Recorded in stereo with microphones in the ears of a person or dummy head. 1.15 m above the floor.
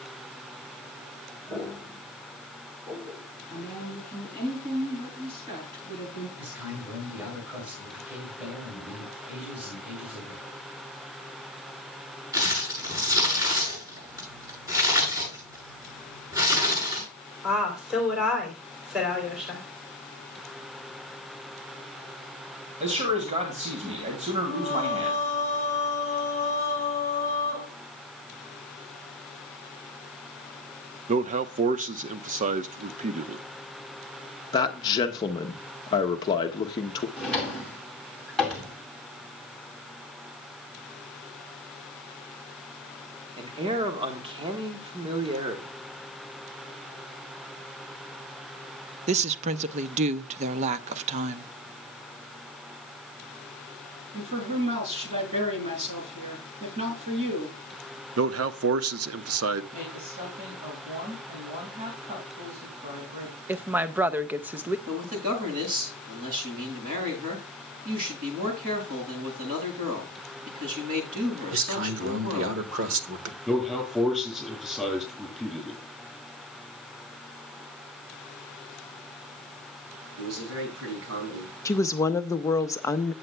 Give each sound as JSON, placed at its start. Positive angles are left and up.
{"t": 1.5, "sound": "footsteps", "side_deg": -15, "distance_m": 8.0}
{"t": 3.5, "sound": "a woman speaking", "side_deg": -30, "distance_m": 7.5}
{"t": 6.4, "sound": "a man speaking", "side_deg": -10, "distance_m": 6.0}
{"t": 12.3, "sound": "crumpling", "side_deg": -20, "distance_m": 8.0}
{"t": 17.4, "sound": "a woman speaking", "side_deg": -5, "distance_m": 3.0}
{"t": 22.8, "sound": "a man speaking", "side_deg": -35, "distance_m": 2.5}
{"t": 24.5, "sound": "singing", "side_deg": -60, "distance_m": 5.5}
{"t": 31.1, "sound": "a man speaking", "side_deg": -40, "distance_m": 0.6}
{"t": 34.5, "sound": "a man speaking", "side_deg": 30, "distance_m": 0.7}
{"t": 37.2, "sound": "a drawer", "side_deg": 0, "distance_m": 2.0}
{"t": 43.4, "sound": "a man speaking", "side_deg": -25, "distance_m": 1.0}
{"t": 49.1, "sound": "a woman speaking", "side_deg": -30, "distance_m": 0.5}
{"t": 54.1, "sound": "a man speaking", "side_deg": -35, "distance_m": 8.5}
{"t": 58.2, "sound": "a man speaking", "side_deg": -60, "distance_m": 0.5}
{"t": 59.7, "sound": "a woman speaking", "side_deg": -45, "distance_m": 5.5}
{"t": 63.5, "sound": "a woman speaking", "side_deg": -10, "distance_m": 0.5}
{"t": 64.9, "sound": "a man speaking", "side_deg": -45, "distance_m": 9.5}
{"t": 71.5, "sound": "a man speaking", "side_deg": -65, "distance_m": 1.3}
{"t": 73.5, "sound": "a man speaking", "side_deg": 0, "distance_m": 7.0}
{"t": 80.2, "sound": "a man speaking", "side_deg": -75, "distance_m": 6.0}
{"t": 81.7, "sound": "a woman speaking", "side_deg": 15, "distance_m": 0.6}